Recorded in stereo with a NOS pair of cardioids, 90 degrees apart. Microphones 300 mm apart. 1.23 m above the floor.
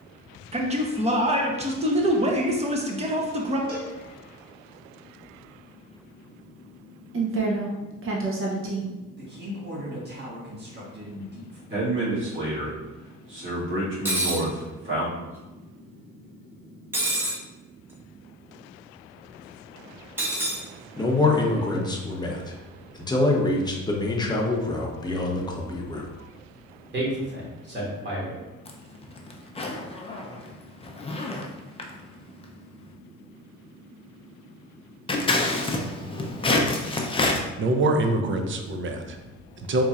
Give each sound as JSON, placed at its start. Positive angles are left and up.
{"t": 0.5, "sound": "a man speaking", "azimuth_deg": -20, "distance_m": 0.8}
{"t": 3.7, "sound": "a cowbell", "azimuth_deg": -15, "distance_m": 1.9}
{"t": 7.1, "sound": "a woman speaking", "azimuth_deg": -45, "distance_m": 0.7}
{"t": 9.2, "sound": "a man speaking", "azimuth_deg": -35, "distance_m": 1.5}
{"t": 11.7, "sound": "a man speaking", "azimuth_deg": -40, "distance_m": 1.9}
{"t": 14.1, "sound": "cutlery clinking", "azimuth_deg": -5, "distance_m": 1.0}
{"t": 21.0, "sound": "a man speaking", "azimuth_deg": 15, "distance_m": 0.8}
{"t": 26.9, "sound": "a man speaking", "azimuth_deg": -40, "distance_m": 1.7}
{"t": 28.6, "sound": "a zipper", "azimuth_deg": 20, "distance_m": 0.6}
{"t": 35.1, "sound": "scissors", "azimuth_deg": 20, "distance_m": 0.5}
{"t": 37.6, "sound": "a man speaking", "azimuth_deg": -40, "distance_m": 0.6}